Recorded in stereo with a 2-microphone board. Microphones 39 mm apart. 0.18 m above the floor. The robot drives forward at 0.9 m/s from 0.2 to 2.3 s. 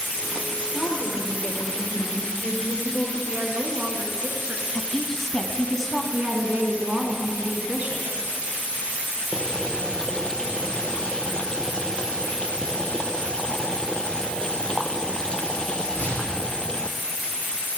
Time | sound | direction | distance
0.7 | a woman speaking | 45° left (ahead or behind) | 4.5 m
3.3 | a woman speaking | 50° right (ahead or behind) | 1.5 m
4.7 | a woman speaking | 15° left (ahead or behind) | 1.1 m
6.1 | a woman speaking | 35° right (ahead or behind) | 2 m
9.3 | boiling | 20° left (ahead or behind) | 0.9 m
15.9 | a whoosh | 75° left (ahead or behind) | 5.5 m